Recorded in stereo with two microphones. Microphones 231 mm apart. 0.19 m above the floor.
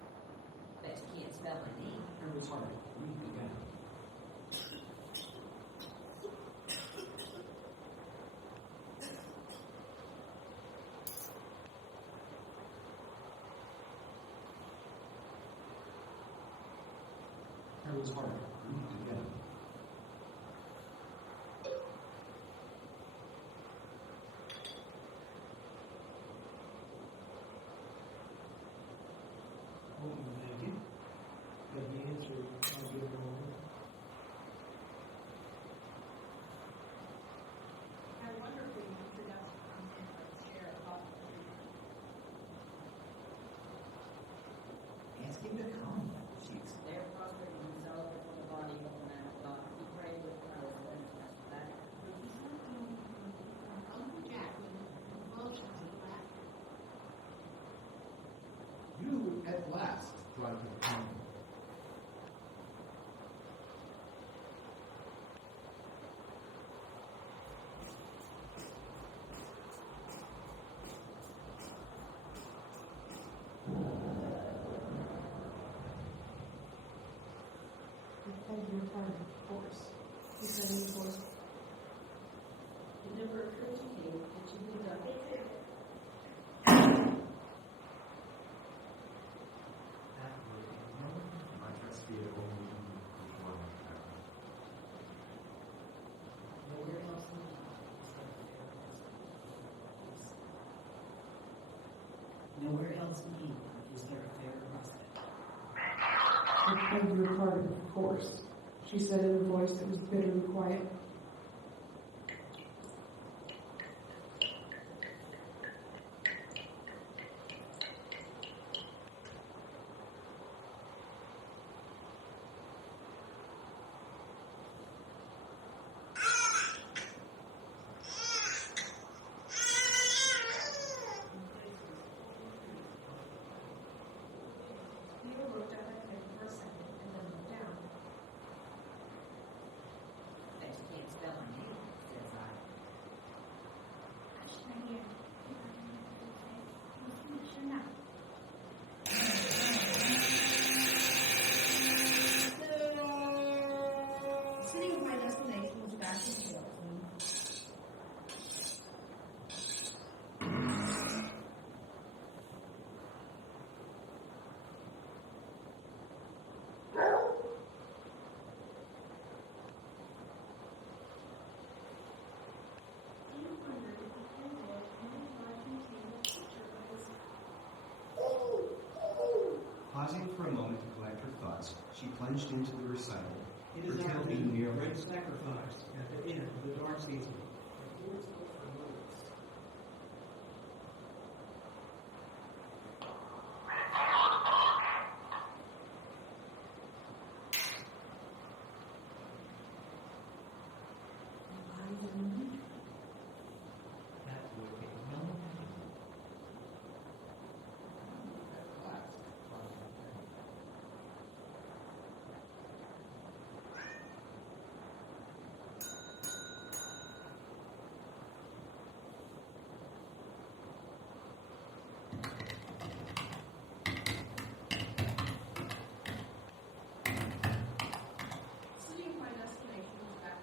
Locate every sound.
0.8 s a man speaking: 20° right (ahead or behind), 1.1 m
2.2 s a man speaking: 10° right (ahead or behind), 1.2 m
4.5 s a cough: 10° right (ahead or behind), 1.1 m
11.1 s a dropped coin: 45° left (ahead or behind), 0.5 m
17.8 s a man speaking: 20° right (ahead or behind), 1.0 m
21.6 s a cowbell: 30° right (ahead or behind), 1.1 m
24.5 s a clink: 40° left (ahead or behind), 1.4 m
30.0 s a man speaking: 40° right (ahead or behind), 1.9 m
32.6 s breaking glass: 10° left (ahead or behind), 0.8 m
38.2 s a woman speaking: 10° right (ahead or behind), 1.3 m
45.1 s a man speaking: 40° left (ahead or behind), 1.8 m
46.8 s a man speaking: 25° right (ahead or behind), 1.4 m
52.2 s a woman speaking: 5° right (ahead or behind), 1.6 m
53.9 s a woman speaking: 5° left (ahead or behind), 2.0 m
59.0 s a man speaking: 40° left (ahead or behind), 1.3 m
60.8 s a clap: 50° right (ahead or behind), 1.1 m
67.4 s a snare drum: 10° right (ahead or behind), 1.5 m
73.6 s an explosion: 20° right (ahead or behind), 1.6 m
78.2 s a woman speaking: centre (ahead or behind), 1.0 m
80.2 s laughter: 15° left (ahead or behind), 1.2 m
83.0 s a woman speaking: 25° right (ahead or behind), 1.6 m
85.0 s a door slam: 10° left (ahead or behind), 0.9 m
90.2 s a man speaking: 15° left (ahead or behind), 1.9 m
91.5 s a man speaking: centre (ahead or behind), 1.7 m
96.6 s a man speaking: 20° right (ahead or behind), 1.2 m
102.5 s a man speaking: 25° left (ahead or behind), 1.3 m
105.2 s a man speaking: 40° left (ahead or behind), 1.6 m
106.6 s a woman speaking: 25° right (ahead or behind), 1.5 m
112.3 s dripping: 20° right (ahead or behind), 0.5 m
119.2 s snoring: 45° left (ahead or behind), 1.2 m
126.2 s a baby crying: 65° left (ahead or behind), 1.1 m
131.3 s a woman speaking: 30° left (ahead or behind), 1.6 m
135.2 s a woman speaking: 15° right (ahead or behind), 1.5 m
140.5 s a man speaking: 20° left (ahead or behind), 1.5 m
144.3 s a woman speaking: 5° right (ahead or behind), 1.4 m
149.1 s a drill: 35° right (ahead or behind), 0.9 m
152.6 s a shout: 30° left (ahead or behind), 1.8 m
154.6 s a woman speaking: 35° left (ahead or behind), 1.8 m
156.0 s cutlery clinking: 5° right (ahead or behind), 2 m
160.4 s a cupboard door: 10° left (ahead or behind), 0.6 m
166.9 s a dog barking: 5° left (ahead or behind), 0.9 m
173.3 s a woman speaking: 45° left (ahead or behind), 1.4 m
176.2 s dripping: 55° right (ahead or behind), 0.6 m
178.2 s a bird: 15° right (ahead or behind), 2 m
179.9 s a man speaking: centre (ahead or behind), 1.7 m
183.7 s a man speaking: 30° left (ahead or behind), 2.0 m
187.8 s a man speaking: 15° right (ahead or behind), 1.7 m
193.0 s a man speaking: 20° right (ahead or behind), 1.1 m
197.5 s a clap: 30° left (ahead or behind), 1.2 m
201.5 s a woman speaking: 25° left (ahead or behind), 1.3 m
204.2 s a man speaking: 40° left (ahead or behind), 1.3 m
208.0 s a man speaking: 25° right (ahead or behind), 1.7 m
213.6 s a cat meowing: 25° left (ahead or behind), 1.3 m
215.8 s a buzzer: 15° left (ahead or behind), 0.9 m
222.1 s typing on a keyboard: centre (ahead or behind), 0.6 m
228.7 s a woman speaking: 20° right (ahead or behind), 1.6 m